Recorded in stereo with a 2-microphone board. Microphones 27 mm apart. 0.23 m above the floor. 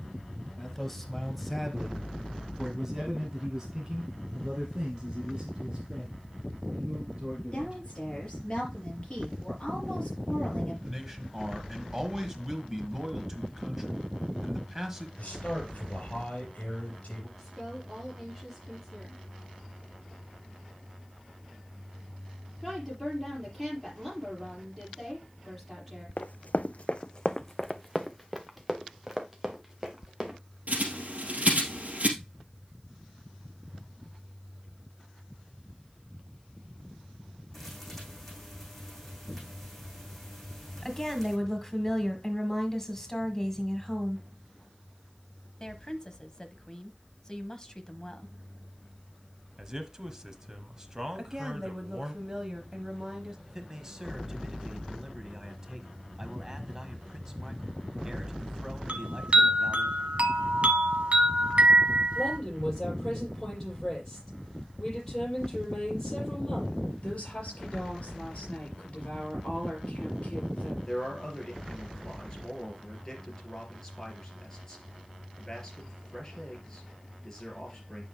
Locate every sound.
0.6 s a man speaking: 15° left (ahead or behind), 1.0 m; by 7.9 s 35° right (ahead or behind), 4 m
7.5 s a woman speaking: 25° left (ahead or behind), 5 m
10.8 s a man speaking: 15° right (ahead or behind), 1.4 m
15.2 s a man speaking: 45° left (ahead or behind), 5.5 m
17.4 s a woman speaking: 5° right (ahead or behind), 5 m
22.6 s a woman speaking: centre (ahead or behind), 5.5 m
26.2 s running footsteps: 70° left (ahead or behind), 0.6 m; by 30.4 s 15° right (ahead or behind), 2.5 m
30.7 s a bird: 60° right (ahead or behind), 2.5 m
37.5 s a thud: 5° left (ahead or behind), 5.5 m
40.8 s a woman speaking: 15° left (ahead or behind), 1.8 m
45.6 s a woman speaking: 25° left (ahead or behind), 1.0 m
49.6 s a man speaking: 25° right (ahead or behind), 1.1 m
51.1 s a woman speaking: 20° right (ahead or behind), 0.9 m
53.5 s a man speaking: 20° right (ahead or behind), 1.3 m
58.9 s a chime: 50° right (ahead or behind), 0.7 m
62.1 s a woman speaking: 20° left (ahead or behind), 7.5 m
66.9 s a woman speaking: 45° left (ahead or behind), 4.5 m
70.9 s a man speaking: 15° left (ahead or behind), 3.5 m